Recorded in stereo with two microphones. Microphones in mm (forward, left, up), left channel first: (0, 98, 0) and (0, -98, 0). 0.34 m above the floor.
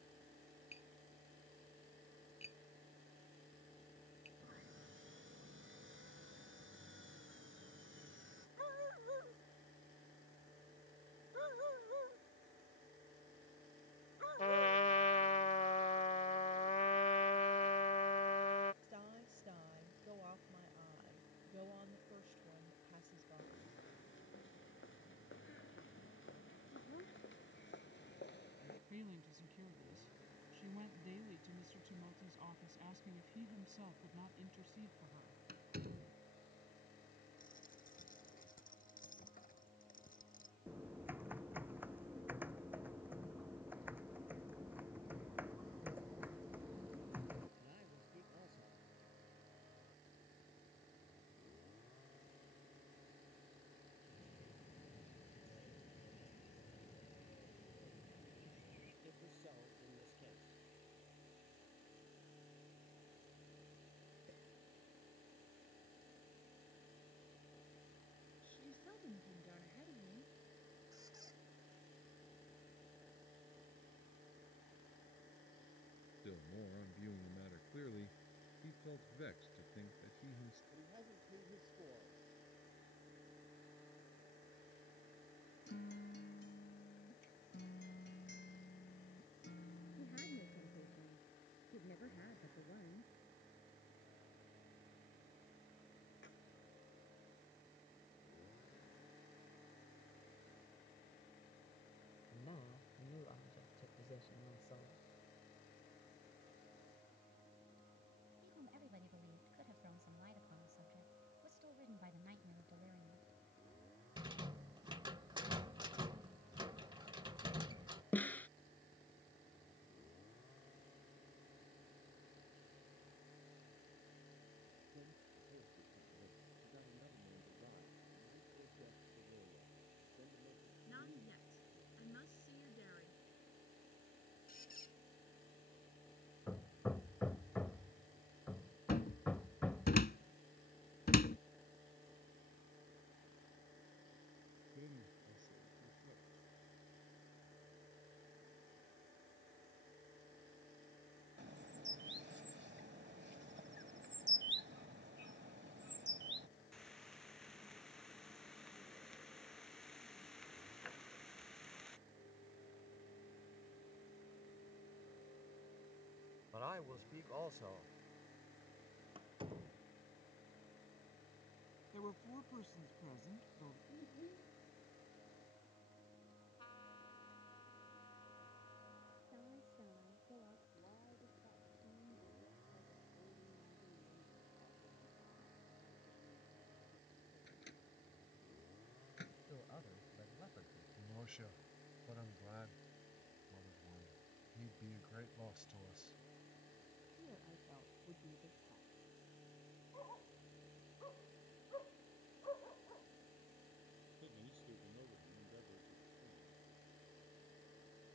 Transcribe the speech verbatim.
Failing to secure this, she went daily to Mister Tumulty's office asking if he himself would not intercede for her. And I will speak also. It was so in this case. She seldom came down ahead of me. Still more, on viewing the matter clearly, he felt vexed to think that he himself... But he hasn't paid his score. He'd never had but the one. And now a new object took possession of my soul. He whom everybody believed could have thrown some light upon the subject was still ridden by the nightmare of delirium. Then the horse was separated. She got another man to ride, life or death to the warrior. Send a message to Not me. Yet. I must see your dairy. Then also reflect. But I will speak also. There were four persons present, though... Sigh, sigh, go out. Why does that seem to look like a floating magazine already occupied with the inhabitants of Earth? Still others led leopard people. Moshe, but I'm glad, Slaughtered One. He'd be a great loss to us. Fear, I felt, would be a big tax. Pygmy, stooping over him, endeavored to restrain him.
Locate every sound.
0.7 s tapping: 35° left (ahead or behind)
4.4 s sawing: 85° right
8.6 s a dog barking: 85° right
14.4 s a trumpet: 40° left (ahead or behind)
18.8 s a woman speaking: 40° right (ahead or behind)
23.4 s footsteps: 70° left (ahead or behind); by 28.8 s 55° left (ahead or behind)
28.9 s a woman speaking: 40° right (ahead or behind)
35.5 s a door slam: 55° right (ahead or behind)
37.4 s a dropped coin: 45° left (ahead or behind)
40.7 s typing on a keyboard: 10° right (ahead or behind)
47.6 s a man speaking: 50° right (ahead or behind)
54.1 s a bird: 35° left (ahead or behind)
59.0 s a man speaking: 35° right (ahead or behind)
64.3 s a clink: 60° right (ahead or behind)
68.4 s a woman speaking: 5° left (ahead or behind)
70.9 s a squeak: 20° right (ahead or behind)
76.2 s a man speaking: 70° left (ahead or behind)
80.7 s a man speaking: 20° right (ahead or behind)
85.7 s a guitar: 65° left (ahead or behind)
90.0 s a woman speaking: 70° left (ahead or behind)
96.2 s a clap: 75° left (ahead or behind)
102.3 s a man speaking: 35° left (ahead or behind)
108.4 s a woman speaking: 55° right (ahead or behind)
114.2 s a rattle: 25° right (ahead or behind)
118.1 s a snare drum: 10° left (ahead or behind)
124.9 s a man speaking: 60° right (ahead or behind)
130.9 s a woman speaking: 70° left (ahead or behind)
134.5 s a squeak: 45° left (ahead or behind)
136.5 s hammering: 5° left (ahead or behind)
138.9 s a cupboard door: 50° left (ahead or behind)
144.8 s a man speaking: 75° right (ahead or behind)
151.4 s a bird: 65° right (ahead or behind)
156.7 s frying: centre (ahead or behind)
162.1 s a flute: 85° left
166.5 s a man speaking: 15° right (ahead or behind)
169.2 s a door slam: 25° right (ahead or behind)
171.9 s a woman speaking: 35° left (ahead or behind)
173.9 s a child speaking: 45° left (ahead or behind)
176.6 s a trumpet: 25° left (ahead or behind)
179.3 s a woman speaking: 15° right (ahead or behind)
180.7 s a woman speaking: 40° left (ahead or behind)
187.5 s a microwave: 65° left (ahead or behind)
189.5 s a man speaking: 15° left (ahead or behind)
191.0 s a man speaking: 5° right (ahead or behind)
197.2 s a woman speaking: 5° right (ahead or behind)
199.9 s a dog barking: 25° left (ahead or behind)
204.2 s a man speaking: 80° right